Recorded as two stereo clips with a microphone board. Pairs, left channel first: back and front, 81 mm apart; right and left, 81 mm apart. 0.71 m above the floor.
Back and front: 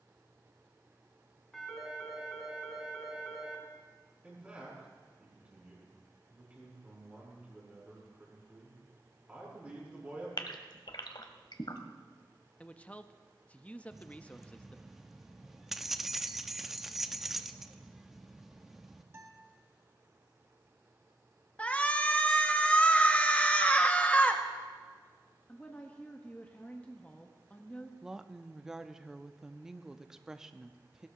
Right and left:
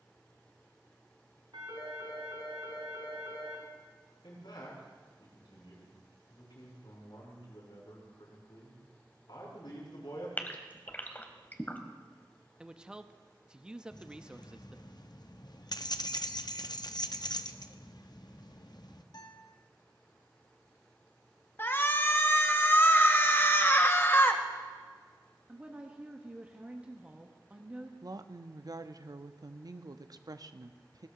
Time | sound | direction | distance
1.5 | a phone ringing | 95° left | 3.5 m
4.2 | a man speaking | 75° right | 6 m
10.4 | a gasp | 160° right | 1.2 m
12.6 | a man speaking | 145° left | 0.5 m
13.9 | keys jangling | 85° right | 0.6 m
19.1 | a guitar | 60° right | 2 m
21.6 | a shout | 125° right | 1.1 m
25.5 | a woman speaking | 135° left | 0.9 m
28.0 | a woman speaking | 80° left | 0.6 m